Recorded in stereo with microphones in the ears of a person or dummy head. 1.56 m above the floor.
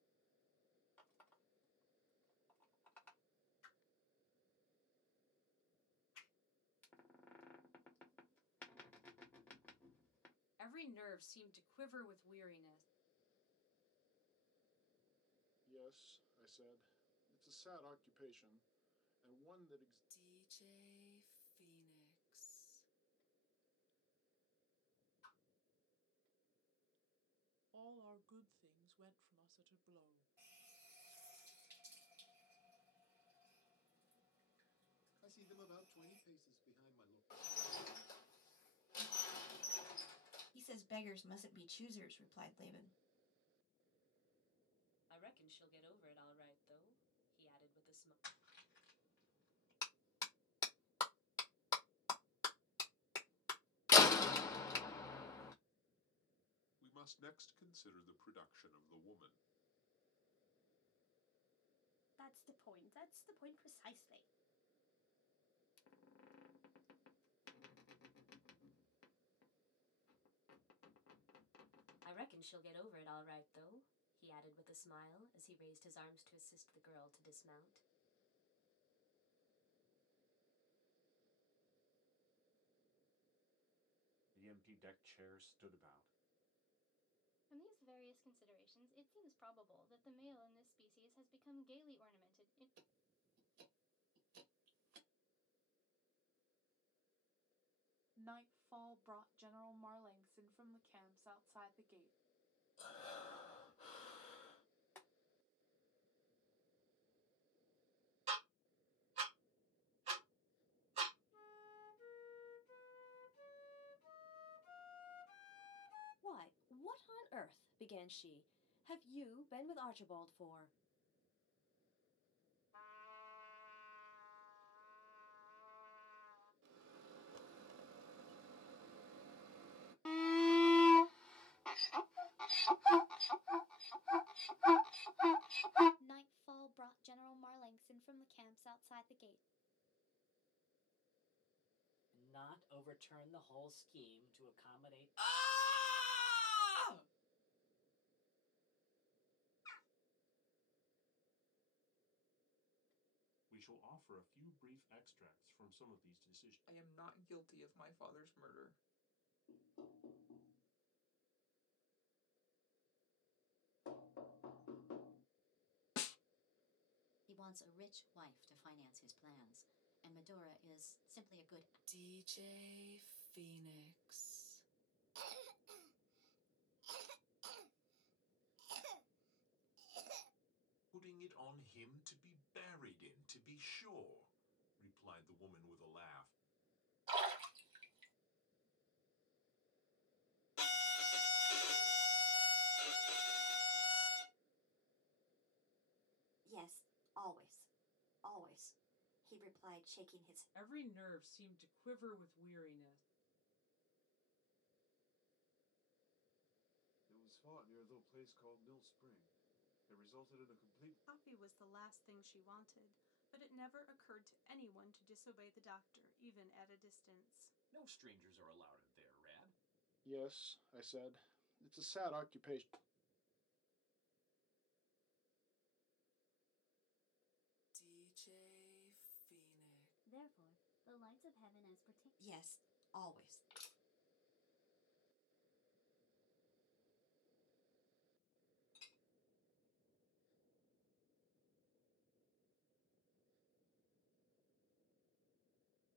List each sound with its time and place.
1.0 s a running tap: 15° left (ahead or behind), 0.7 m
3.6 s a whoosh: 65° left (ahead or behind), 1.0 m
6.8 s a squeak: 15° left (ahead or behind), 0.7 m
10.6 s a woman speaking: 75° left (ahead or behind), 1.1 m
15.7 s a man speaking: centre (ahead or behind), 0.6 m
20.1 s a woman speaking: 55° left (ahead or behind), 1.4 m
25.2 s a whoosh: 45° left (ahead or behind), 1.9 m
27.7 s a woman speaking: 60° right (ahead or behind), 0.6 m
30.4 s a running tap: 10° right (ahead or behind), 0.9 m
35.2 s a man speaking: 75° left (ahead or behind), 1.0 m
37.3 s dishes clattering: 55° left (ahead or behind), 1.3 m
40.5 s a woman speaking: 60° left (ahead or behind), 1.5 m
45.1 s a woman speaking: 50° left (ahead or behind), 1.2 m
48.2 s crushing: 50° left (ahead or behind), 1.6 m
49.8 s a clap: 25° left (ahead or behind), 0.9 m
53.9 s a door slam: 25° left (ahead or behind), 0.5 m
56.8 s a man speaking: 70° left (ahead or behind), 0.9 m
62.2 s a woman speaking: 60° left (ahead or behind), 0.9 m
65.8 s a squeak: 55° left (ahead or behind), 0.8 m
72.0 s a woman speaking: 55° left (ahead or behind), 1.1 m
84.3 s a man speaking: 25° right (ahead or behind), 0.9 m
87.5 s a woman speaking: 5° left (ahead or behind), 0.7 m
92.8 s ticking: 50° right (ahead or behind), 0.6 m
98.2 s a woman speaking: 10° right (ahead or behind), 0.6 m
102.8 s breathing: 45° left (ahead or behind), 1.6 m
105.0 s boiling: 15° left (ahead or behind), 0.8 m
108.3 s ticking: 35° right (ahead or behind), 0.9 m
111.3 s a flute: 45° left (ahead or behind), 1.0 m
116.2 s a woman speaking: 35° left (ahead or behind), 0.7 m
122.7 s a trumpet: 65° left (ahead or behind), 1.2 m
126.6 s a microwave: 60° right (ahead or behind), 0.6 m
130.1 s a shout: 10° left (ahead or behind), 0.6 m
136.0 s a woman speaking: 35° left (ahead or behind), 0.7 m
142.1 s a man speaking: 35° left (ahead or behind), 0.7 m
145.2 s a scream: 40° left (ahead or behind), 0.9 m
149.7 s a bird: 20° left (ahead or behind), 0.5 m
153.5 s a man speaking: 45° left (ahead or behind), 1.4 m
156.7 s a woman speaking: 80° left, 1.2 m
159.5 s knocking: 55° left (ahead or behind), 0.5 m
166.0 s a snare drum: 60° left (ahead or behind), 0.5 m
167.3 s a woman speaking: 65° left (ahead or behind), 1.0 m
171.9 s a woman speaking: 30° right (ahead or behind), 0.8 m
175.2 s a cough: 50° right (ahead or behind), 0.5 m
180.9 s a man speaking: 65° left (ahead or behind), 1.2 m
187.1 s a splash: 25° right (ahead or behind), 1.1 m
190.6 s a violin: 70° left (ahead or behind), 0.8 m
196.4 s a woman speaking: 15° right (ahead or behind), 0.7 m
200.6 s a woman speaking: 70° left (ahead or behind), 0.9 m
207.1 s a man speaking: 25° left (ahead or behind), 0.9 m
211.1 s a woman speaking: 70° left (ahead or behind), 0.9 m
217.7 s a man speaking: 60° right (ahead or behind), 0.7 m
220.1 s a man speaking: 5° right (ahead or behind), 0.6 m
222.7 s tapping: 5° right (ahead or behind), 0.5 m
227.7 s a woman speaking: 65° left (ahead or behind), 1.0 m
230.1 s a woman speaking: 55° left (ahead or behind), 0.5 m
232.2 s a woman speaking: 50° left (ahead or behind), 1.3 m
233.5 s crushing: 40° left (ahead or behind), 1.8 m
238.8 s a clink: 40° left (ahead or behind), 1.1 m